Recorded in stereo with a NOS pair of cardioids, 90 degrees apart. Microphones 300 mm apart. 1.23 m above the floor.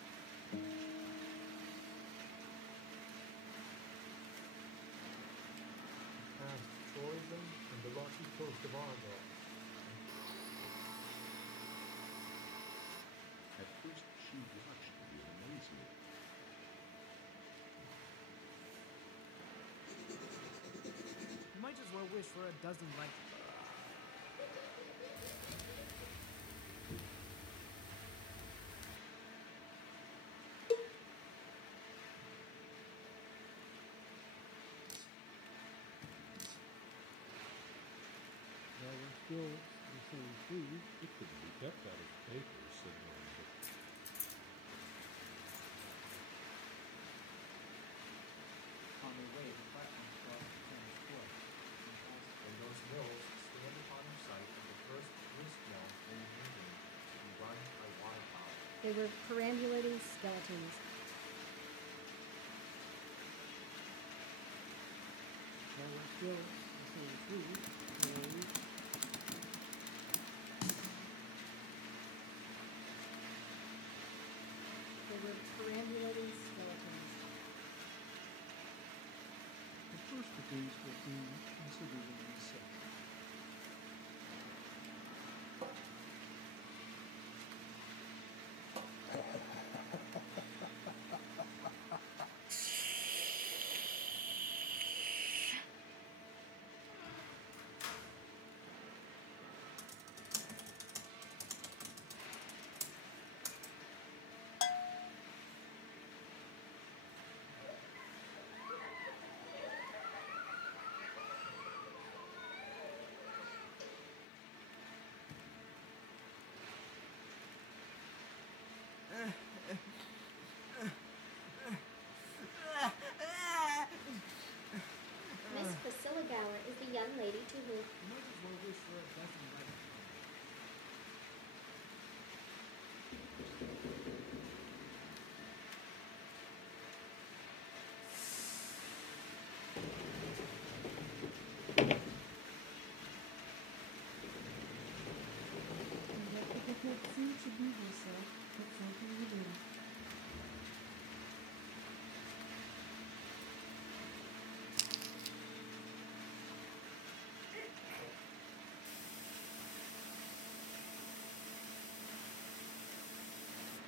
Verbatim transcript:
Past Troyzen and the rocky coast of Argos. At first she watched him in amazement. You might as well wish for a dozen like you. While we're still the same food, it couldn't be kept out of the paper, said Miranda. On their way, the platform crossed the Thames Court, and those hills stand upon the site of the first gristmill in England to be run by Waterfowl. They were perambulating skeletons. While we're still the same food, and they were perambulating skeletons. The first of these will be considered in this section. Miss Priscilla Gower is the young lady to whom you might as well wish for a dozen like It can't seem to be herself, but something within.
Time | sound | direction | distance
0.5 | a guitar | 35° left | 1.0 m
6.2 | a man speaking | 10° right | 3.5 m
10.1 | a blender | 10° right | 0.8 m
13.6 | a man speaking | 40° left | 2.5 m
19.9 | writing | 35° left | 3.5 m
21.5 | a man speaking | 65° left | 0.7 m
23.3 | laughter | 60° left | 4.5 m
25.2 | a thud | 15° left | 1.7 m
30.7 | a cowbell | 20° left | 0.8 m
34.9 | dripping | 15° right | 1.4 m
38.8 | a man speaking | 15° left | 0.8 m
41.0 | a man speaking | 20° right | 1.0 m
43.6 | keys jangling | 35° left | 2 m
49.0 | a man speaking | 65° left | 2 m
52.4 | a man speaking | 60° left | 3.5 m
58.8 | a woman speaking | 45° right | 0.5 m
65.7 | a man speaking | 45° right | 1.7 m
67.5 | typing on a keyboard | 5° right | 0.6 m
70.6 | a snare drum | 60° left | 5 m
75.1 | a woman speaking | 50° left | 2 m
79.9 | a man speaking | straight ahead | 1.6 m
85.6 | a cupboard door | 20° right | 0.6 m
89.1 | laughter | 35° left | 1.1 m
92.5 | a hiss | 30° right | 0.8 m
96.9 | a squeak | 70° left | 1.3 m
99.8 | typing on a keyboard | 10° right | 3 m
104.6 | a bell | 45° left | 0.5 m
107.5 | a giggle | 35° left | 3.5 m
113.8 | a cowbell | 55° left | 4.5 m
119.1 | crying | straight ahead | 1.2 m
125.5 | a woman speaking | 25° right | 4 m
128.0 | a man speaking | 30° left | 1.8 m
133.1 | knocking | 40° left | 1.3 m
138.0 | a whoosh | 65° left | 2.5 m
139.8 | a sliding door | 25° left | 0.7 m
146.2 | a woman speaking | 65° right | 1.8 m
150.0 | a cupboard door | 15° left | 1.6 m
154.8 | a crack | 65° right | 0.8 m
157.5 | a sneeze | 35° right | 4 m
158.8 | a hiss | 25° left | 2 m